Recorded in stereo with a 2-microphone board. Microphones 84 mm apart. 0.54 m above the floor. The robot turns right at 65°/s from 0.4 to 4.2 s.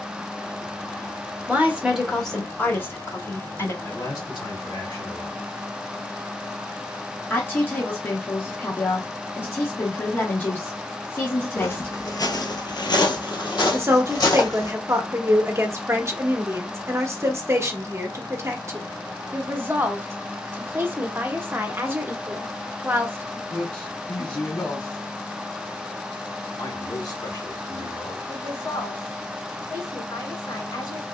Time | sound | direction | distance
1.5 | a woman speaking | 40° right | 1.2 m
3.8 | a man speaking | 45° left (ahead or behind) | 2.5 m
7.3 | a woman speaking | 25° left (ahead or behind) | 0.9 m
11.6 | footsteps | 30° left (ahead or behind) | 0.7 m
13.7 | a woman speaking | 30° right (ahead or behind) | 0.9 m
19.3 | a woman speaking | 25° right (ahead or behind) | 0.9 m
23.5 | a man speaking | 45° left (ahead or behind) | 0.9 m
26.6 | a man speaking | 50° left (ahead or behind) | 1.4 m
28.3 | a woman speaking | 60° left (ahead or behind) | 2.5 m